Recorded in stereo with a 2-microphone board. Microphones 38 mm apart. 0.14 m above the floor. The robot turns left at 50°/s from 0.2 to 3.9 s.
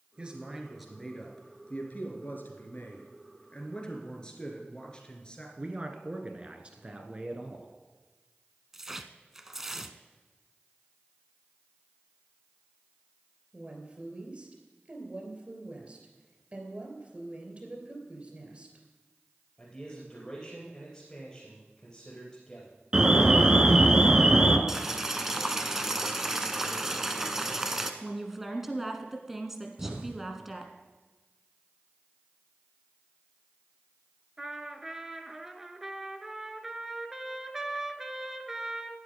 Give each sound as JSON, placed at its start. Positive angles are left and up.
{"t": 0.2, "sound": "a man speaking", "azimuth_deg": -150, "distance_m": 2.0}
{"t": 5.6, "sound": "a man speaking", "side_deg": -25, "distance_m": 1.5}
{"t": 8.7, "sound": "tearing paper", "side_deg": -10, "distance_m": 0.6}
{"t": 13.5, "sound": "a woman speaking", "side_deg": -30, "distance_m": 3.0}
{"t": 19.6, "sound": "a man speaking", "side_deg": 15, "distance_m": 3.5}
{"t": 22.9, "sound": "an alarm", "side_deg": -20, "distance_m": 1.2}
{"t": 24.7, "sound": "boiling", "side_deg": -10, "distance_m": 0.9}
{"t": 28.0, "sound": "a woman speaking", "side_deg": -5, "distance_m": 1.3}
{"t": 29.8, "sound": "an explosion", "side_deg": -25, "distance_m": 1.2}
{"t": 34.4, "sound": "a trumpet", "side_deg": -10, "distance_m": 0.8}